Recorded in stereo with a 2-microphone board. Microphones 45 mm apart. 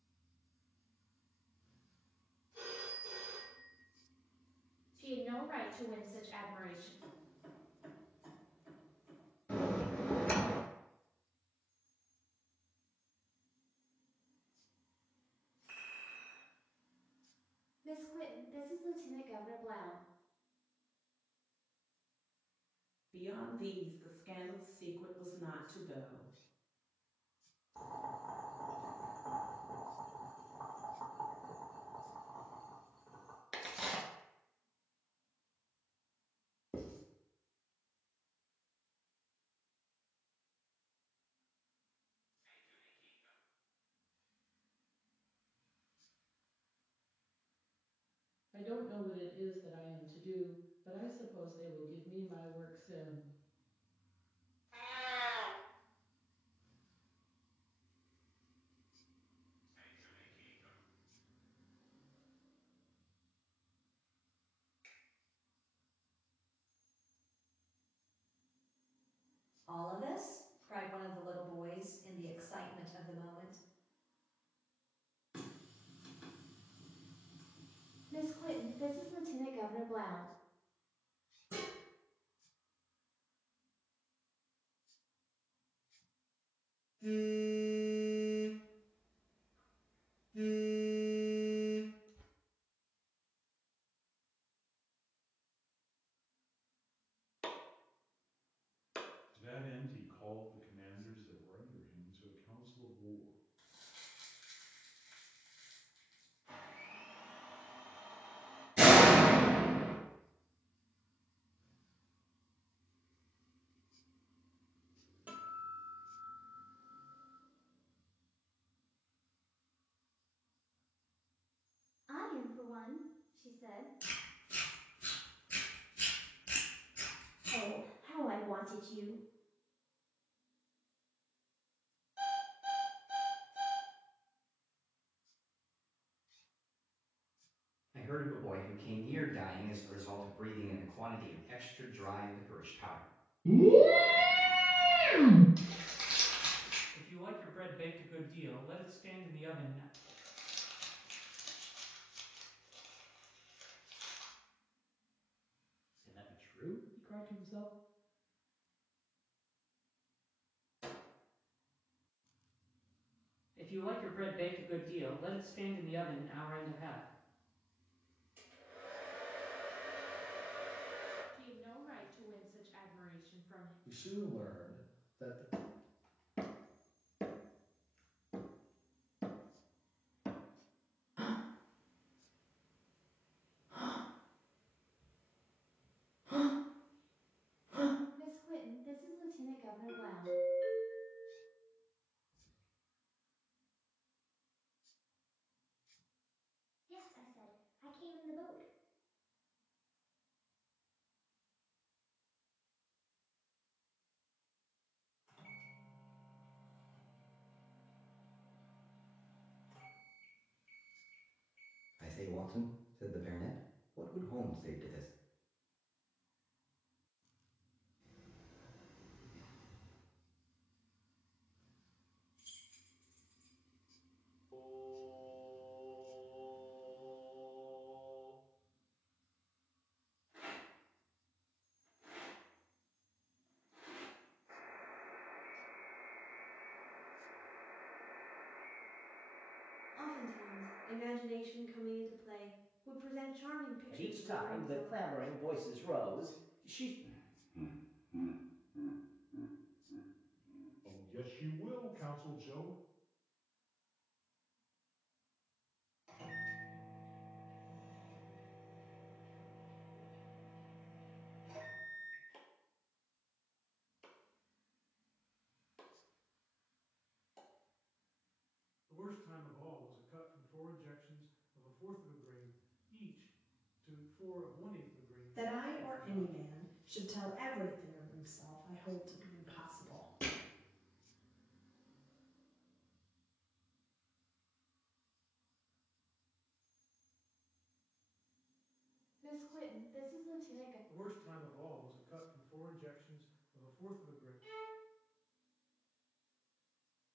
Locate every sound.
2.5 s a phone ringing: 45° right (ahead or behind), 1.5 m
5.0 s a woman speaking: 35° left (ahead or behind), 1.7 m
7.0 s keys jangling: 25° right (ahead or behind), 1.6 m
9.5 s a bell: 35° left (ahead or behind), 0.7 m
15.7 s a clink: 60° right (ahead or behind), 1.4 m
17.8 s a woman speaking: 20° left (ahead or behind), 1.5 m
23.1 s a woman speaking: 40° right (ahead or behind), 1.9 m
27.8 s boiling: 10° left (ahead or behind), 0.9 m
33.5 s a crack: 10° right (ahead or behind), 0.5 m
36.7 s writing: 45° left (ahead or behind), 0.7 m
42.4 s whispering: 35° left (ahead or behind), 1.4 m
48.5 s a woman speaking: 35° right (ahead or behind), 1.6 m
54.7 s a cat meowing: 20° right (ahead or behind), 0.8 m
59.7 s whispering: 15° left (ahead or behind), 1.5 m
64.8 s a finger snap: 35° left (ahead or behind), 1.5 m
69.7 s a woman speaking: 25° right (ahead or behind), 1.8 m
75.3 s a running tap: 15° right (ahead or behind), 1.0 m
78.1 s a woman speaking: 25° left (ahead or behind), 1.5 m
81.5 s dishes clattering: 65° right (ahead or behind), 1.7 m
87.0 s a phone buzzing: 20° left (ahead or behind), 1.3 m
92.1 s tearing paper: 40° right (ahead or behind), 0.5 m
97.4 s chopping: 15° left (ahead or behind), 0.6 m
99.3 s a man speaking: 15° left (ahead or behind), 1.3 m
103.6 s crumpling: 5° right (ahead or behind), 1.2 m
106.5 s a blender: 20° right (ahead or behind), 0.8 m
108.8 s a door slam: 20° right (ahead or behind), 1.0 m
115.3 s a guitar: 35° right (ahead or behind), 0.6 m
122.1 s a woman speaking: 15° right (ahead or behind), 1.1 m
124.0 s chewing: 40° left (ahead or behind), 0.5 m
127.5 s a woman speaking: 10° left (ahead or behind), 1.4 m
132.2 s an alarm clock: 30° right (ahead or behind), 0.5 m
137.9 s a man speaking: 20° right (ahead or behind), 2.0 m
143.4 s a scream: 40° right (ahead or behind), 1.8 m
145.6 s crumpling: 20° right (ahead or behind), 0.9 m
146.9 s a man speaking: centre (ahead or behind), 1.8 m
149.9 s crumpling: 5° right (ahead or behind), 0.6 m
156.0 s a man speaking: 25° left (ahead or behind), 1.1 m
160.8 s a microwave: 15° right (ahead or behind), 0.9 m
163.6 s a man speaking: 30° left (ahead or behind), 1.9 m
168.4 s a hair dryer: 45° right (ahead or behind), 1.9 m
171.3 s a woman speaking: centre (ahead or behind), 1.3 m
173.8 s a man speaking: 10° left (ahead or behind), 1.1 m
175.5 s hammering: 25° left (ahead or behind), 0.5 m
181.2 s a gasp: 50° right (ahead or behind), 0.7 m
188.2 s a woman speaking: 25° right (ahead or behind), 1.4 m
189.9 s a doorbell: 5° left (ahead or behind), 1.7 m
192.3 s whispering: 50° right (ahead or behind), 1.8 m
196.9 s a woman speaking: 25° left (ahead or behind), 1.5 m
205.3 s a microwave: 20° right (ahead or behind), 1.9 m
212.0 s a man speaking: 15° left (ahead or behind), 1.3 m
218.0 s a sliding door: 25° left (ahead or behind), 1.8 m
222.4 s keys jangling: 45° right (ahead or behind), 1.6 m
224.5 s singing: 50° left (ahead or behind), 0.9 m
230.3 s a rattle: 30° right (ahead or behind), 0.9 m
234.5 s a buzzer: 85° right, 1.0 m
239.9 s a woman speaking: 15° left (ahead or behind), 1.3 m
243.9 s a man speaking: 10° right (ahead or behind), 1.8 m
247.0 s laughter: 20° left (ahead or behind), 1.7 m
250.8 s a man speaking: centre (ahead or behind), 1.6 m
256.1 s a microwave: 20° right (ahead or behind), 1.6 m
262.3 s chopping: 10° left (ahead or behind), 0.9 m
268.9 s a man speaking: 45° right (ahead or behind), 1.6 m
275.4 s a woman speaking: 5° right (ahead or behind), 1.6 m
280.2 s crushing: 40° left (ahead or behind), 0.8 m
289.2 s a woman speaking: centre (ahead or behind), 1.5 m
290.9 s a man speaking: 15° right (ahead or behind), 1.2 m
294.4 s a violin: 20° left (ahead or behind), 1.2 m